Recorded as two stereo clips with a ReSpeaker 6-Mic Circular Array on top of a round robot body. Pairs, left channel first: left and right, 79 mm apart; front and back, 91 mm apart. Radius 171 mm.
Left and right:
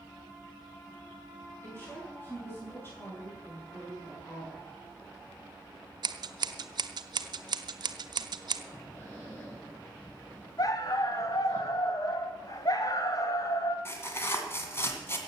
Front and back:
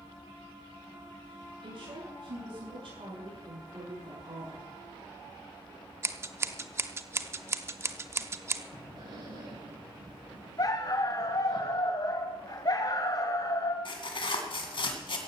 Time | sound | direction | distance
1.6 | a woman speaking | 155° left | 8 m
6.0 | scissors | 120° right | 0.8 m
8.7 | breathing | 145° left | 9.5 m
10.6 | a dog barking | 45° left | 1.6 m
13.8 | tearing paper | 30° left | 2 m